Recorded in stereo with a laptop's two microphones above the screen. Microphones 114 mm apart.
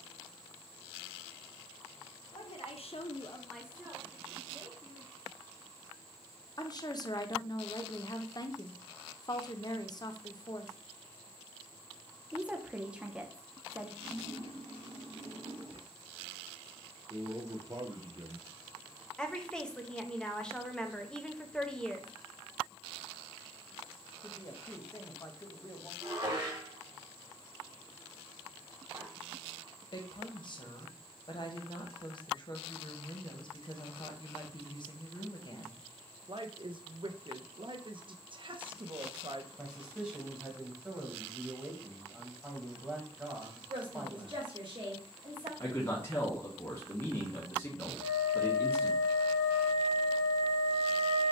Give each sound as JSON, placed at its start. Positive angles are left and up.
{"t": 2.3, "sound": "a woman speaking", "side_deg": 60, "distance_m": 1.6}
{"t": 6.6, "sound": "a woman speaking", "side_deg": 35, "distance_m": 0.5}
{"t": 12.3, "sound": "a woman speaking", "side_deg": -10, "distance_m": 0.6}
{"t": 14.0, "sound": "a splash", "side_deg": -55, "distance_m": 1.6}
{"t": 17.1, "sound": "a man speaking", "side_deg": -35, "distance_m": 0.7}
{"t": 19.2, "sound": "a woman speaking", "side_deg": 5, "distance_m": 0.6}
{"t": 24.2, "sound": "a man speaking", "side_deg": 30, "distance_m": 0.7}
{"t": 26.0, "sound": "dishes clattering", "side_deg": -35, "distance_m": 1.3}
{"t": 29.9, "sound": "a woman speaking", "side_deg": 45, "distance_m": 1.0}
{"t": 36.3, "sound": "a woman speaking", "side_deg": -50, "distance_m": 0.6}
{"t": 39.6, "sound": "a man speaking", "side_deg": -10, "distance_m": 1.0}
{"t": 43.7, "sound": "a woman speaking", "side_deg": -45, "distance_m": 1.9}
{"t": 45.6, "sound": "a man speaking", "side_deg": 20, "distance_m": 1.8}
{"t": 48.0, "sound": "a flute", "side_deg": -70, "distance_m": 3.0}